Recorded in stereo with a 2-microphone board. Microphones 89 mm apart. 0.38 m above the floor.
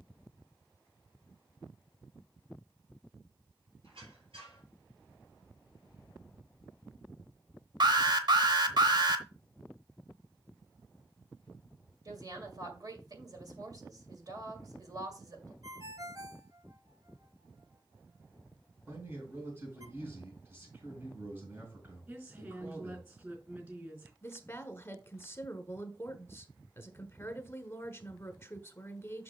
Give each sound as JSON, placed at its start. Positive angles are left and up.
{"t": 3.8, "sound": "a squeak", "side_deg": -85, "distance_m": 5.5}
{"t": 7.8, "sound": "an alarm", "side_deg": -55, "distance_m": 0.9}
{"t": 12.1, "sound": "a woman speaking", "side_deg": -45, "distance_m": 1.9}
{"t": 15.6, "sound": "a ringtone", "side_deg": -45, "distance_m": 0.8}
{"t": 18.9, "sound": "a man speaking", "side_deg": -25, "distance_m": 4.0}
{"t": 22.1, "sound": "a woman speaking", "side_deg": -30, "distance_m": 4.0}
{"t": 24.2, "sound": "a woman speaking", "side_deg": 25, "distance_m": 1.1}